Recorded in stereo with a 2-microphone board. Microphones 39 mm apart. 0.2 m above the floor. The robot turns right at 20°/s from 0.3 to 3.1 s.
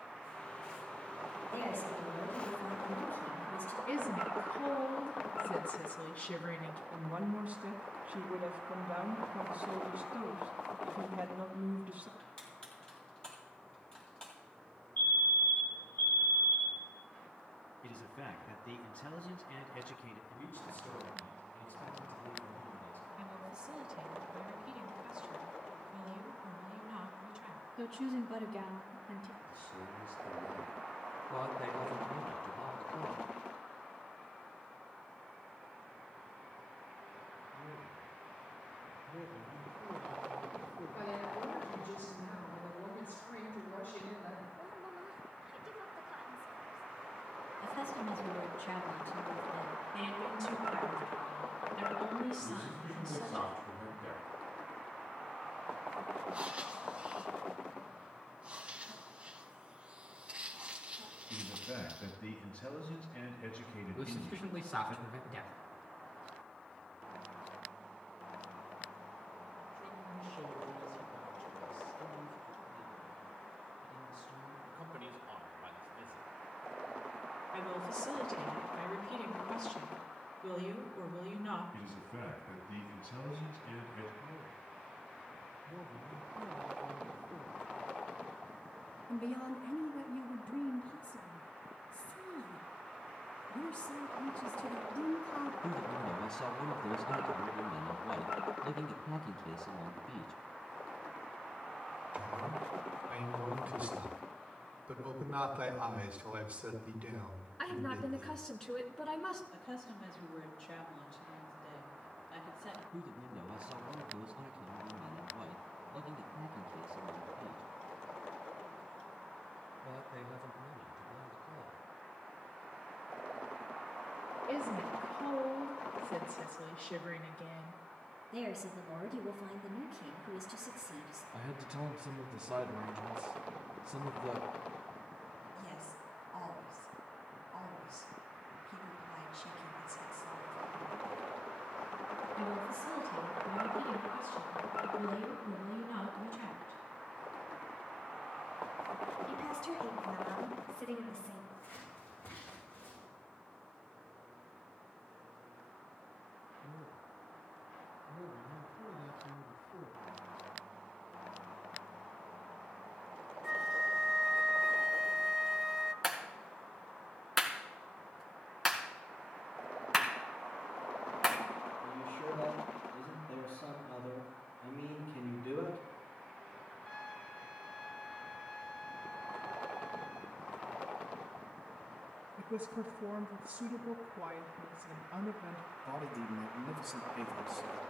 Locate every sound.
1.5 s a woman speaking: 75° left, 6.5 m; by 3.8 s 110° left, 6.5 m
3.9 s a woman speaking: 40° left (ahead or behind), 1.5 m
6.9 s a woman speaking: 45° right (ahead or behind), 1.7 m
12.2 s crushing: 20° left (ahead or behind), 4.5 m
15.0 s a fire alarm: 60° left (ahead or behind), 4 m
17.8 s a man speaking: 35° left (ahead or behind), 1.2 m
20.3 s a man speaking: 65° left (ahead or behind), 7 m
23.2 s a woman speaking: 25° right (ahead or behind), 2.5 m
27.8 s a woman speaking: 5° left (ahead or behind), 1.4 m
29.4 s a man speaking: 65° left (ahead or behind), 5.5 m
31.3 s a man speaking: 35° left (ahead or behind), 1.2 m
37.5 s a man speaking: 30° left (ahead or behind), 4.5 m
40.9 s a woman speaking: 60° left (ahead or behind), 3.5 m
44.6 s a woman speaking: 20° right (ahead or behind), 1.6 m
47.6 s a woman speaking: 70° left (ahead or behind), 4 m
49.9 s a woman speaking: 15° left (ahead or behind), 4 m
52.4 s a man speaking: 60° left (ahead or behind), 8.5 m
56.3 s breathing: 35° right (ahead or behind), 1.1 m
61.3 s a man speaking: 40° left (ahead or behind), 2.5 m
64.0 s a man speaking: 25° left (ahead or behind), 2.5 m
69.7 s a woman speaking: 30° left (ahead or behind), 4.5 m
74.7 s a man speaking: 45° right (ahead or behind), 1.9 m
77.5 s a woman speaking: 20° left (ahead or behind), 3 m
81.7 s a man speaking: 55° left (ahead or behind), 6.5 m
84.2 s a man speaking: 45° left (ahead or behind), 3.5 m
89.1 s a woman speaking: 40° left (ahead or behind), 2 m
95.6 s a man speaking: 20° left (ahead or behind), 1.0 m
102.1 s a man speaking: 40° right (ahead or behind), 2 m
107.6 s a woman speaking: 15° left (ahead or behind), 2 m
109.5 s a woman speaking: 25° left (ahead or behind), 6 m
112.9 s a man speaking: 25° right (ahead or behind), 1.3 m
119.8 s a man speaking: 10° right (ahead or behind), 3.5 m
124.5 s a woman speaking: 40° left (ahead or behind), 3.5 m
128.3 s a woman speaking: 5° left (ahead or behind), 2.5 m
131.3 s a man speaking: 20° right (ahead or behind), 1.1 m
135.6 s a woman speaking: 25° left (ahead or behind), 5 m
142.4 s a woman speaking: 75° left (ahead or behind), 7.5 m
149.3 s a woman speaking: 25° left (ahead or behind), 3.5 m
151.5 s scissors: 85° left, 7.5 m
156.6 s a man speaking: 45° left (ahead or behind), 7 m
163.4 s a flute: 15° right (ahead or behind), 0.5 m
166.0 s a clap: centre (ahead or behind), 1.7 m
171.8 s a man speaking: 70° left (ahead or behind), 6 m
176.8 s a trumpet: 30° left (ahead or behind), 2.5 m
182.4 s a woman speaking: 35° right (ahead or behind), 1.4 m
185.8 s a man speaking: 5° right (ahead or behind), 1.2 m